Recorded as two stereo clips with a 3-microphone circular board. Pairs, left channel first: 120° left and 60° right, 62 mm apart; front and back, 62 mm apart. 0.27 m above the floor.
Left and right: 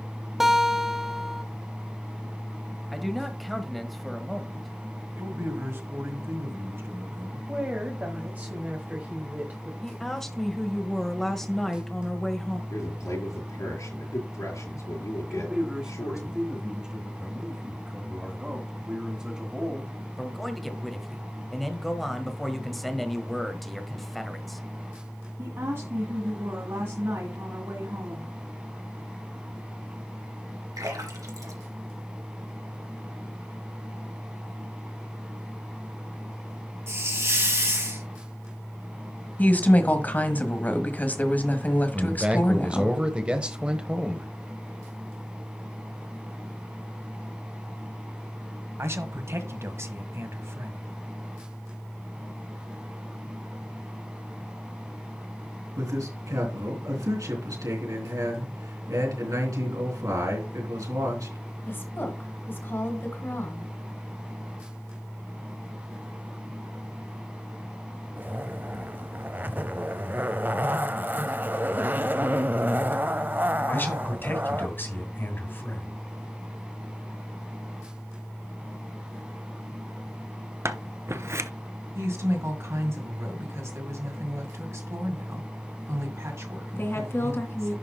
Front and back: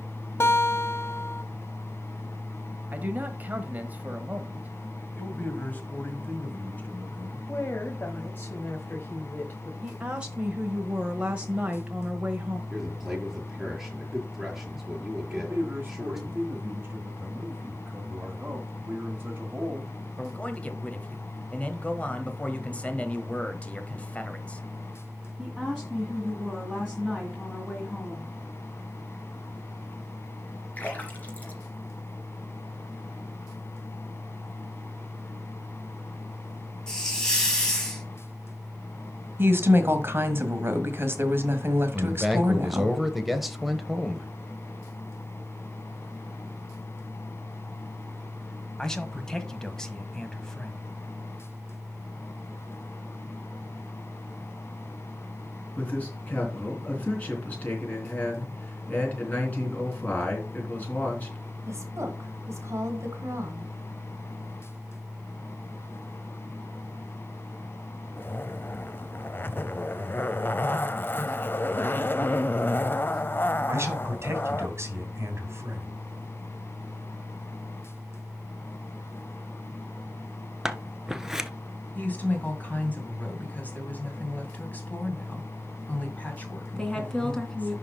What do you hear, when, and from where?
0.4 s a guitar: 25° left, 1.1 m
2.9 s a man speaking: 155° right, 1.3 m
5.2 s a man speaking: 45° right, 1.9 m
7.5 s a woman speaking: 20° right, 1.2 m
9.8 s a woman speaking: 170° right, 1.3 m
12.7 s a man speaking: 95° left, 5.5 m
15.3 s a man speaking: 125° right, 1.6 m
20.2 s a man speaking: 35° left, 1.3 m
25.4 s a woman speaking: 80° right, 2.5 m
30.8 s a splash: 60° right, 2 m
36.9 s a hiss: 80° right, 2.5 m
39.4 s a woman speaking: 165° left, 1.4 m
41.9 s a man speaking: 100° right, 1.2 m
48.8 s a man speaking: 75° right, 1.3 m
55.8 s a man speaking: 60° right, 3.5 m
61.7 s a woman speaking: 160° left, 2 m
68.2 s a zipper: 25° right, 0.6 m
73.7 s a man speaking: 160° left, 2 m
80.7 s scissors: 95° right, 0.7 m
82.0 s a woman speaking: 55° right, 2.5 m
86.8 s a woman speaking: 80° left, 2.5 m